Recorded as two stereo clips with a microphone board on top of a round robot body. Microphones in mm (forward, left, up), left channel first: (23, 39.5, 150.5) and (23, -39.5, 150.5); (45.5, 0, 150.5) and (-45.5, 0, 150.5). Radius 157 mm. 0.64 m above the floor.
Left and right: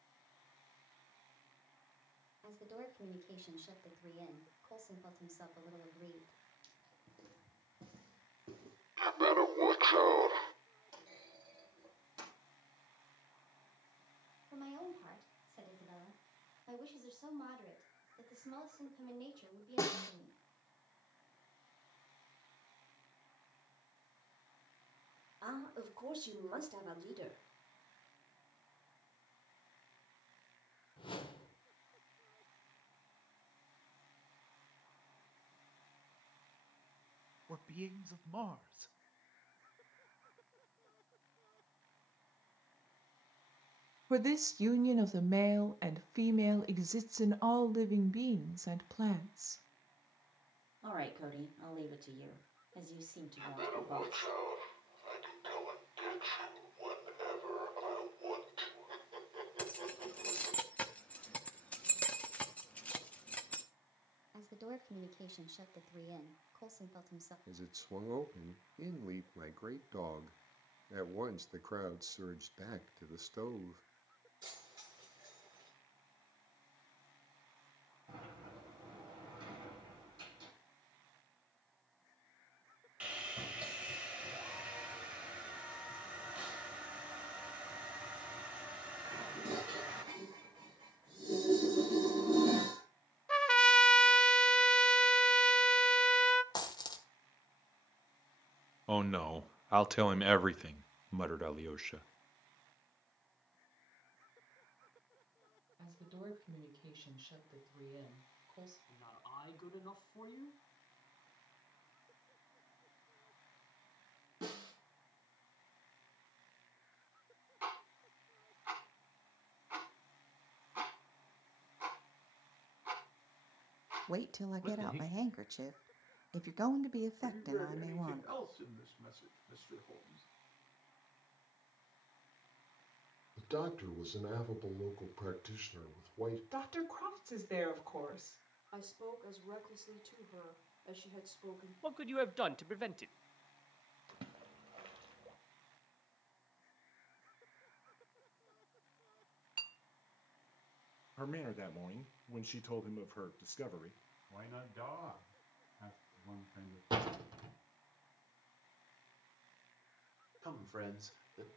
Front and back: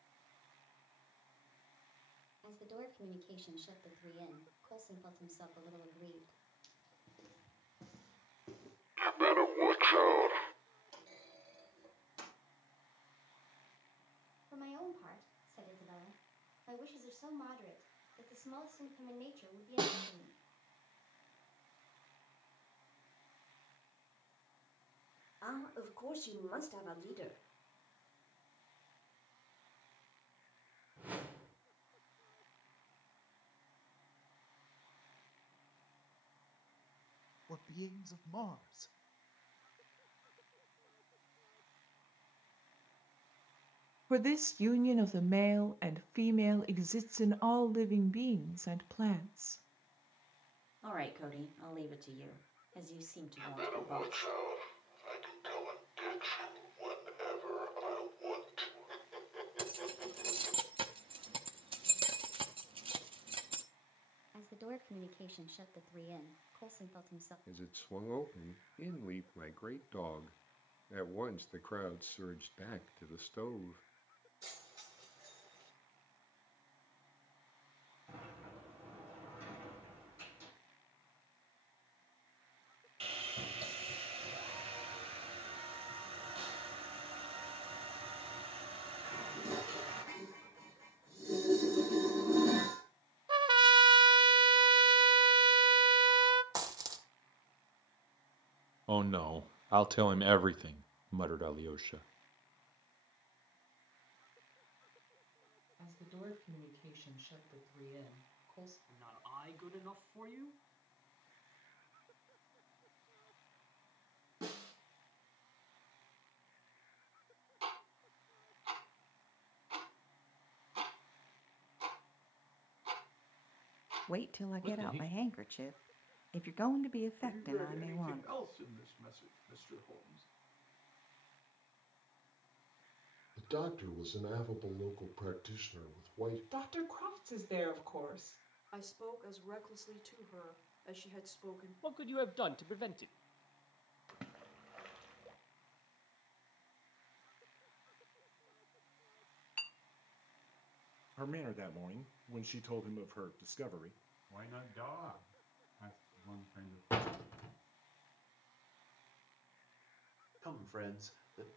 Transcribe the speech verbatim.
As the door of communication shut the three in, Coulson felt himself a little aggrieved. You better watch out. For my own part, said Isabella, my wishes are so moderate that the smallest income in nature would be enough for me. Ah, of course you must have a leader. Or beings of Mars. For this union of the male and female exists in all living beings and plants. All right, Cody, I'll leave it to you, as you seem to want to vote. I can come and get you whenever I want. As the door of communication shut the three in, Coulson felt himself. As it swung open, in leaped my great dog. At once the crowd surged back to the stove. Oh no, I'll tell him everything, muttered Alyosha. As the door of communication shut the three in, Coulson... Not I good enough for you? Wait till I get out my handkerchief. If you're going to be affected, I may want... Anything else in this message, Mister Holmes? The doctor was an affable local practitioner with white... Doctor Crofts is there, of course. I spoke as recklessly to her as she had spoken... What could you have done to prevent it? Her manner that morning, when she told him of her discovery... Why not dog? That's one kind of... Come, friends.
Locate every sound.
2.4 s a woman speaking: 145° right, 3 m
6.6 s footsteps: 85° right, 2 m; by 8.8 s 95° right, 3 m
9.0 s laughter: 110° right, 1.0 m
10.9 s a clunk: 130° right, 4 m
14.5 s a woman speaking: 120° right, 4 m
19.8 s a snare drum: 140° left, 1.6 m
25.4 s a woman speaking: 65° right, 3 m
31.0 s a whoosh: 105° left, 1.0 m
37.5 s a man speaking: 25° right, 1.1 m
44.1 s a woman speaking: 125° right, 0.8 m
50.8 s a woman speaking: 100° right, 3 m
53.4 s laughter: 95° right, 4.5 m
59.6 s keys jangling: 165° left, 1.2 m
64.3 s a woman speaking: 115° right, 1.6 m
67.5 s a man speaking: 70° right, 1.1 m
74.4 s keys jangling: 125° right, 8 m
78.1 s a sliding door: 115° right, 9.5 m
83.0 s sawing: 160° right, 2.5 m
89.0 s dishes clattering: 120° right, 6.5 m
93.3 s a trumpet: 170° left, 0.7 m
96.5 s a dropped coin: 125° left, 1.4 m
98.9 s a man speaking: 170° right, 0.8 m
105.8 s a woman speaking: 120° right, 4 m
108.9 s a man speaking: 105° left, 2.5 m
114.4 s a snare drum: 125° right, 5 m
117.6 s ticking: 160° right, 0.9 m
124.1 s a woman speaking: 65° right, 0.9 m
127.2 s a man speaking: 115° right, 8.5 m
133.4 s a man speaking: 150° right, 3 m
136.5 s a woman speaking: 150° right, 3 m
138.7 s a woman speaking: 90° right, 2.5 m
141.8 s a man speaking: 5° right, 0.7 m
144.1 s a splash: 100° right, 0.8 m
149.6 s a clink: 80° right, 0.7 m
151.2 s a man speaking: 130° left, 1.4 m
154.3 s a man speaking: 125° right, 9 m
156.9 s a door slam: 70° right, 2.0 m
160.4 s a man speaking: 125° right, 3 m